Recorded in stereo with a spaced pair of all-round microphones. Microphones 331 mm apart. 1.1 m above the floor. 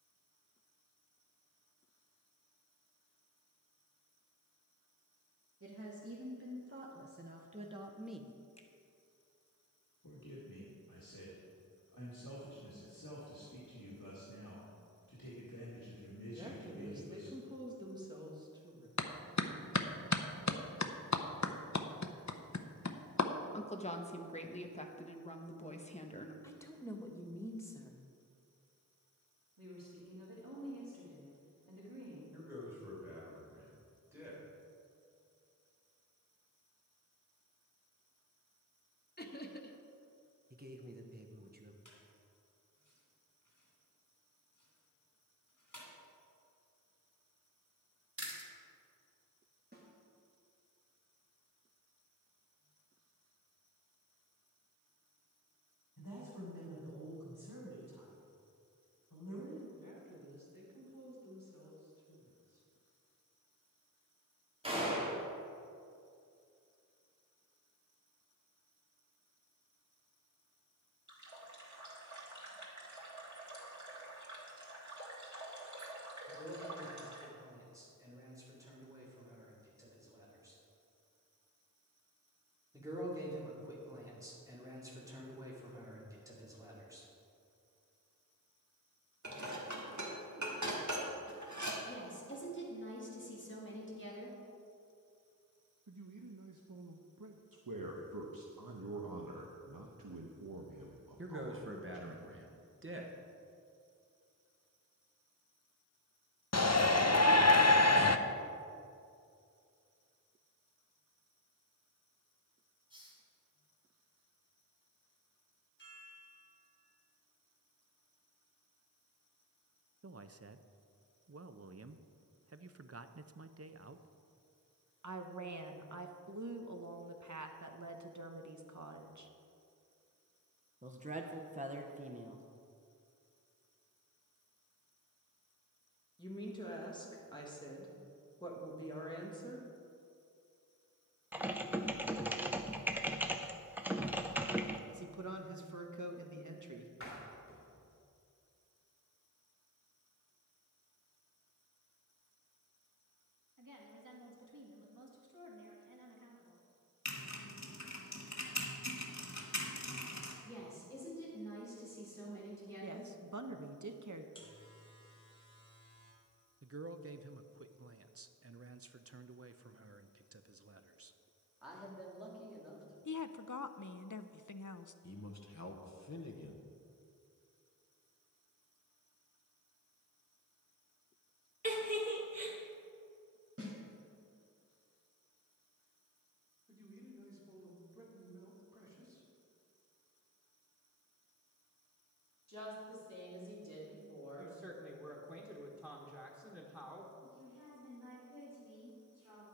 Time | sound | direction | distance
5.6 | a woman speaking | 45° right (ahead or behind) | 1.6 m
8.6 | a finger snap | 20° left (ahead or behind) | 0.9 m
10.0 | a man speaking | 70° left (ahead or behind) | 1.8 m
16.3 | a woman speaking | 10° right (ahead or behind) | 1.7 m
19.0 | a clap | 55° left (ahead or behind) | 0.6 m
23.5 | a woman speaking | 20° left (ahead or behind) | 0.9 m
26.4 | a woman speaking | 10° left (ahead or behind) | 1.1 m
29.6 | a woman speaking | 85° right | 2.5 m
32.3 | a man speaking | 5° right (ahead or behind) | 3.5 m
39.2 | laughter | 30° left (ahead or behind) | 0.9 m
40.5 | a man speaking | 30° right (ahead or behind) | 1.0 m
41.9 | a squeak | 70° left (ahead or behind) | 2.5 m
48.2 | chewing | 45° right (ahead or behind) | 2 m
49.7 | a snare drum | 30° right (ahead or behind) | 1.9 m
56.0 | a woman speaking | 75° left (ahead or behind) | 4.5 m
59.8 | a woman speaking | 80° left | 3.5 m
64.6 | a gunshot | 15° right (ahead or behind) | 2 m
71.1 | a running tap | 60° right (ahead or behind) | 1.9 m
76.3 | a man speaking | 10° right (ahead or behind) | 3.5 m
82.7 | a man speaking | 10° right (ahead or behind) | 2.5 m
89.2 | dishes clattering | 60° right (ahead or behind) | 1.5 m
91.8 | a woman speaking | 35° left (ahead or behind) | 2.5 m
95.9 | a man speaking | 65° right (ahead or behind) | 0.7 m
97.5 | a man speaking | 85° right | 0.9 m
101.2 | a man speaking | 40° right (ahead or behind) | 1.0 m
106.5 | a shout | 50° left (ahead or behind) | 0.7 m
112.9 | a hiss | 15° right (ahead or behind) | 1.5 m
115.8 | a chime | 35° left (ahead or behind) | 4.5 m
120.0 | a man speaking | 45° right (ahead or behind) | 0.5 m
125.0 | a woman speaking | 55° right (ahead or behind) | 0.9 m
130.8 | a man speaking | 20° right (ahead or behind) | 0.7 m
136.2 | a woman speaking | 15° left (ahead or behind) | 1.7 m
141.3 | typing on a keyboard | 5° right (ahead or behind) | 0.6 m
144.9 | a man speaking | 60° right (ahead or behind) | 1.1 m
147.0 | a door slam | 40° left (ahead or behind) | 3 m
153.6 | a woman speaking | 65° right (ahead or behind) | 2 m
157.1 | typing on a keyboard | 55° left (ahead or behind) | 1.3 m
160.4 | a woman speaking | 10° left (ahead or behind) | 3.5 m
162.8 | a woman speaking | 60° right (ahead or behind) | 0.8 m
164.3 | a buzzer | 15° left (ahead or behind) | 1.5 m
166.6 | a man speaking | 45° right (ahead or behind) | 0.5 m
171.6 | a man speaking | centre (ahead or behind) | 2.5 m
173.1 | a woman speaking | 65° left (ahead or behind) | 0.5 m
175.0 | a man speaking | 55° left (ahead or behind) | 0.8 m
181.6 | a giggle | 25° right (ahead or behind) | 1.6 m
183.6 | a snare drum | 45° right (ahead or behind) | 3 m
186.7 | a man speaking | 10° right (ahead or behind) | 2.5 m
192.5 | a woman speaking | 55° right (ahead or behind) | 3.5 m
194.4 | a woman speaking | 5° right (ahead or behind) | 1.3 m
197.2 | a woman speaking | 5° right (ahead or behind) | 3.5 m